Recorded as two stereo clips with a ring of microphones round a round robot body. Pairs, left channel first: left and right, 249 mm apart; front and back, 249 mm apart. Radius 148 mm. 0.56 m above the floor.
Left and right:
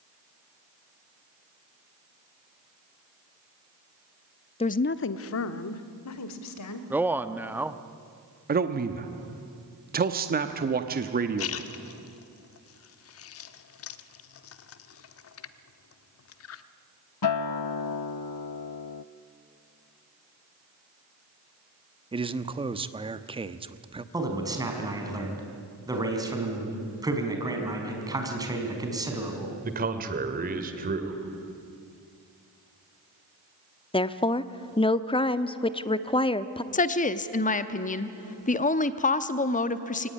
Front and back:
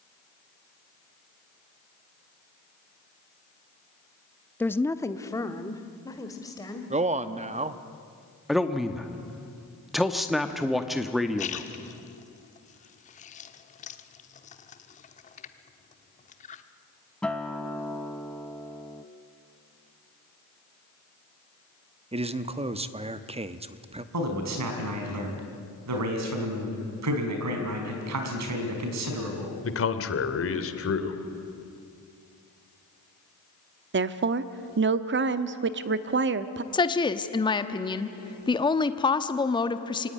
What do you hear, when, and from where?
4.6 s a woman speaking: 75° left, 0.6 m
6.9 s a man speaking: 165° right, 0.9 m
8.5 s a man speaking: 90° right, 1.0 m
11.4 s a splash: 60° left, 0.7 m
17.2 s a guitar: 85° left, 0.6 m
22.1 s a man speaking: 140° right, 1.1 m
24.1 s a man speaking: 165° right, 4.5 m
29.6 s a man speaking: 30° right, 1.8 m
33.9 s a woman speaking: 155° left, 0.9 m
36.7 s a woman speaking: 60° left, 0.9 m